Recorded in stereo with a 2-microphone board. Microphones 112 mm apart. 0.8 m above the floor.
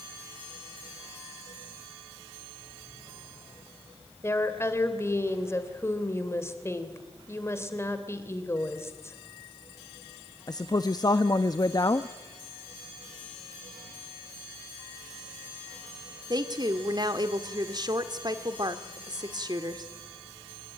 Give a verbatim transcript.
There are other beings of whom you must think. You must not be egoists. I suppose you saw him on his way down? They too were now able to hear the short, spiteful bark of the six-shooters.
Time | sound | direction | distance
4.2 | a woman speaking | 25° left (ahead or behind) | 3 m
10.5 | a woman speaking | 35° left (ahead or behind) | 0.7 m
16.3 | a woman speaking | 40° right (ahead or behind) | 1.8 m